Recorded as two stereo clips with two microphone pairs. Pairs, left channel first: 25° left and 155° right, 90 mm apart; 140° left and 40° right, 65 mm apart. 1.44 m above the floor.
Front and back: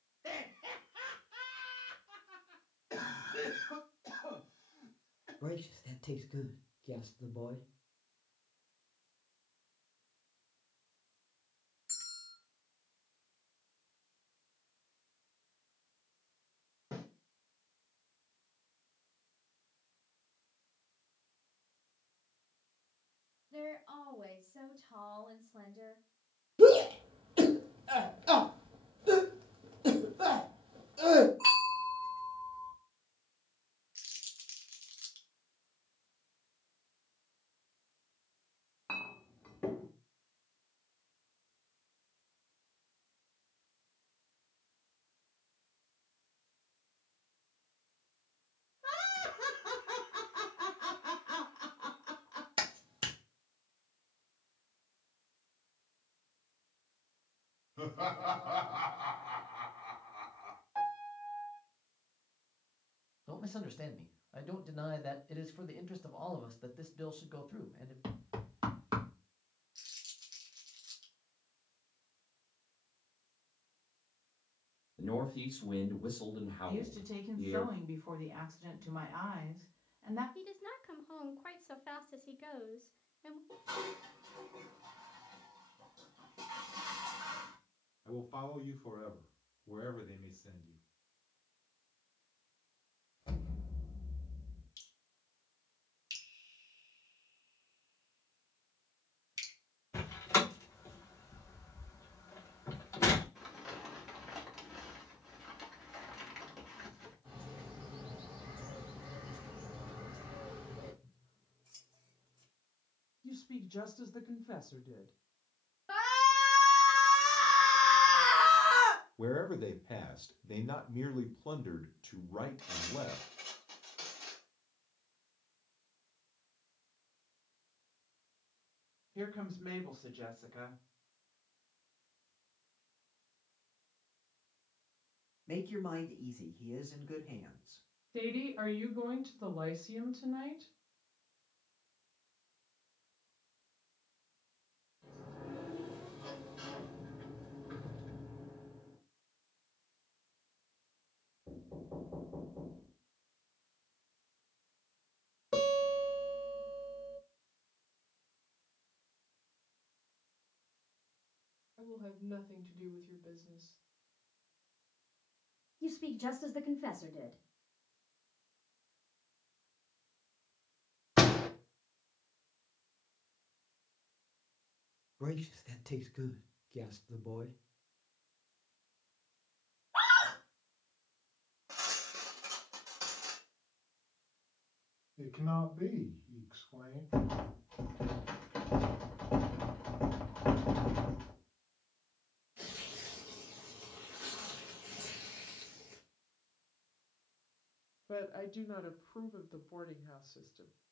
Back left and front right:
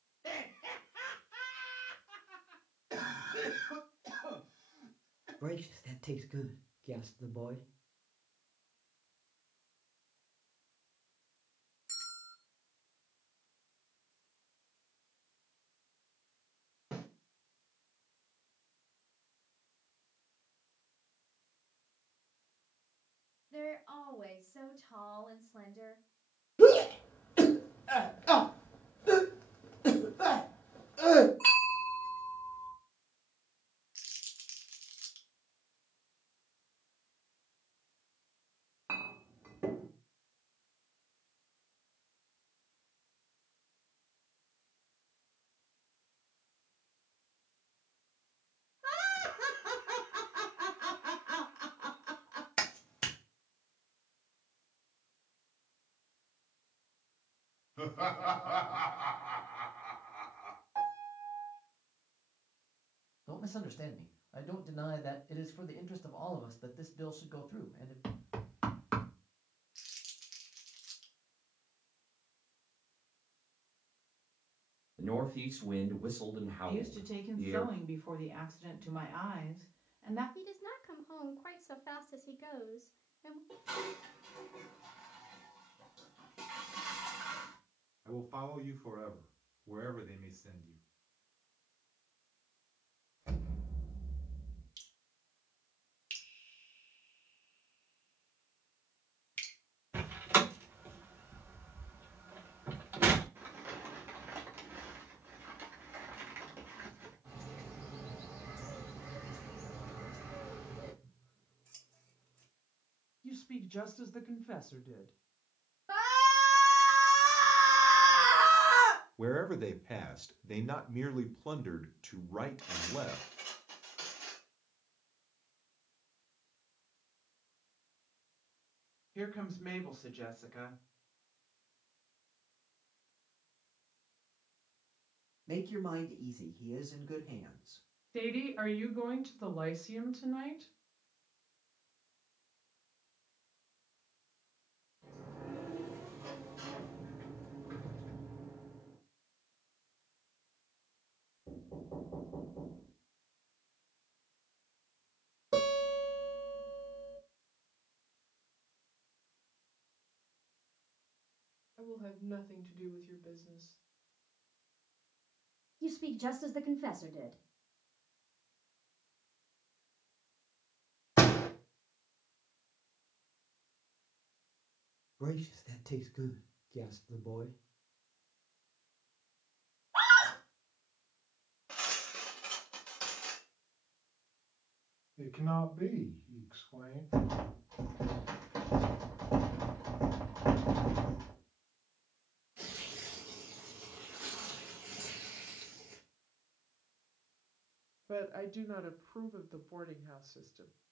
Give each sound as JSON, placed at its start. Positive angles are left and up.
{"t": 0.2, "sound": "laughter", "azimuth_deg": 155, "distance_m": 0.9}
{"t": 2.9, "sound": "a cough", "azimuth_deg": -30, "distance_m": 1.1}
{"t": 5.4, "sound": "a man speaking", "azimuth_deg": 25, "distance_m": 0.6}
{"t": 11.9, "sound": "a bell", "azimuth_deg": 155, "distance_m": 0.9}
{"t": 16.9, "sound": "a snare drum", "azimuth_deg": -115, "distance_m": 2.0}
{"t": 23.5, "sound": "a woman speaking", "azimuth_deg": -125, "distance_m": 1.6}
{"t": 26.6, "sound": "a shout", "azimuth_deg": -155, "distance_m": 0.9}
{"t": 31.4, "sound": "a bell", "azimuth_deg": 180, "distance_m": 1.4}
{"t": 34.0, "sound": "crumpling", "azimuth_deg": -95, "distance_m": 0.6}
{"t": 38.9, "sound": "a clink", "azimuth_deg": -40, "distance_m": 0.7}
{"t": 48.8, "sound": "laughter", "azimuth_deg": -20, "distance_m": 1.1}
{"t": 52.6, "sound": "a clap", "azimuth_deg": -145, "distance_m": 0.8}
{"t": 57.8, "sound": "laughter", "azimuth_deg": -145, "distance_m": 2.5}
{"t": 60.8, "sound": "a piano", "azimuth_deg": -85, "distance_m": 2.5}
{"t": 63.3, "sound": "a man speaking", "azimuth_deg": 105, "distance_m": 0.7}
{"t": 68.0, "sound": "knocking", "azimuth_deg": -145, "distance_m": 1.0}
{"t": 69.8, "sound": "crumpling", "azimuth_deg": -120, "distance_m": 1.1}
{"t": 75.0, "sound": "a man speaking", "azimuth_deg": 15, "distance_m": 0.8}
{"t": 76.7, "sound": "a woman speaking", "azimuth_deg": -105, "distance_m": 1.6}
{"t": 80.3, "sound": "a woman speaking", "azimuth_deg": 105, "distance_m": 0.5}
{"t": 83.5, "sound": "dishes clattering", "azimuth_deg": -120, "distance_m": 1.0}
{"t": 88.0, "sound": "a man speaking", "azimuth_deg": 10, "distance_m": 1.0}
{"t": 93.3, "sound": "an explosion", "azimuth_deg": 0, "distance_m": 1.0}
{"t": 94.8, "sound": "dripping", "azimuth_deg": -30, "distance_m": 0.8}
{"t": 96.1, "sound": "dripping", "azimuth_deg": -165, "distance_m": 0.7}
{"t": 99.9, "sound": "a door slam", "azimuth_deg": -15, "distance_m": 0.6}
{"t": 103.3, "sound": "crumpling", "azimuth_deg": -70, "distance_m": 1.2}
{"t": 107.2, "sound": "a bird", "azimuth_deg": -90, "distance_m": 2.5}
{"t": 111.0, "sound": "scissors", "azimuth_deg": -145, "distance_m": 2.5}
{"t": 113.2, "sound": "a woman speaking", "azimuth_deg": 65, "distance_m": 0.6}
{"t": 115.9, "sound": "a shout", "azimuth_deg": -60, "distance_m": 0.8}
{"t": 119.2, "sound": "a man speaking", "azimuth_deg": 40, "distance_m": 0.5}
{"t": 122.6, "sound": "cutlery clinking", "azimuth_deg": -95, "distance_m": 1.9}
{"t": 129.2, "sound": "a woman speaking", "azimuth_deg": -130, "distance_m": 1.5}
{"t": 135.5, "sound": "a woman speaking", "azimuth_deg": -40, "distance_m": 1.2}
{"t": 138.1, "sound": "a woman speaking", "azimuth_deg": -125, "distance_m": 1.0}
{"t": 145.0, "sound": "a sliding door", "azimuth_deg": -75, "distance_m": 1.7}
{"t": 151.5, "sound": "knocking", "azimuth_deg": 140, "distance_m": 1.2}
{"t": 155.5, "sound": "a guitar", "azimuth_deg": -60, "distance_m": 1.3}
{"t": 161.8, "sound": "a woman speaking", "azimuth_deg": -145, "distance_m": 2.0}
{"t": 165.8, "sound": "a woman speaking", "azimuth_deg": -35, "distance_m": 0.9}
{"t": 171.2, "sound": "a door slam", "azimuth_deg": 120, "distance_m": 0.5}
{"t": 175.2, "sound": "a man speaking", "azimuth_deg": 115, "distance_m": 0.6}
{"t": 179.9, "sound": "a scream", "azimuth_deg": -50, "distance_m": 1.4}
{"t": 181.7, "sound": "cutlery clinking", "azimuth_deg": -155, "distance_m": 0.6}
{"t": 185.2, "sound": "a man speaking", "azimuth_deg": -95, "distance_m": 1.5}
{"t": 187.1, "sound": "a rattle", "azimuth_deg": -55, "distance_m": 1.2}
{"t": 192.6, "sound": "tearing paper", "azimuth_deg": -90, "distance_m": 1.1}
{"t": 198.1, "sound": "a woman speaking", "azimuth_deg": -15, "distance_m": 0.5}